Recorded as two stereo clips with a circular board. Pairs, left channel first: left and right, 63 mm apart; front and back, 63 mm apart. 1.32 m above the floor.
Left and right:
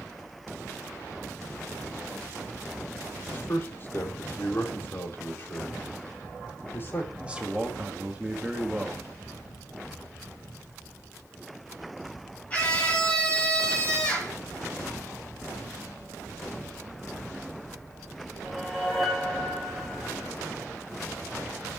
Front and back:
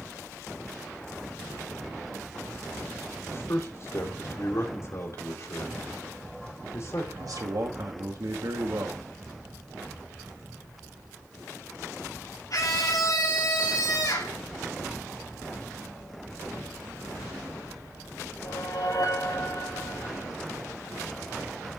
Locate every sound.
3.3 s a man speaking: 40° left, 4 m
7.2 s a man speaking: 160° right, 2 m
12.5 s a scream: 25° left, 4 m
18.4 s a whoosh: straight ahead, 4 m